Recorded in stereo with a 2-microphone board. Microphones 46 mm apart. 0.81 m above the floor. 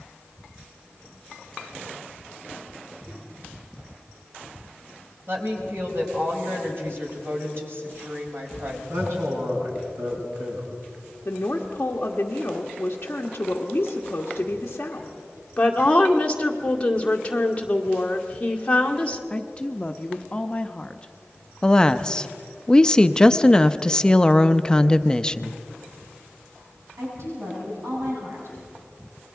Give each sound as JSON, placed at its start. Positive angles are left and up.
{"t": 5.3, "sound": "a woman speaking", "side_deg": -55, "distance_m": 4.5}
{"t": 8.9, "sound": "a man speaking", "side_deg": -70, "distance_m": 7.5}
{"t": 11.2, "sound": "a woman speaking", "side_deg": 35, "distance_m": 1.3}
{"t": 15.6, "sound": "a woman speaking", "side_deg": 20, "distance_m": 2.0}
{"t": 19.3, "sound": "a woman speaking", "side_deg": 20, "distance_m": 0.7}
{"t": 21.6, "sound": "a woman speaking", "side_deg": 15, "distance_m": 0.6}
{"t": 27.0, "sound": "a woman speaking", "side_deg": -80, "distance_m": 7.5}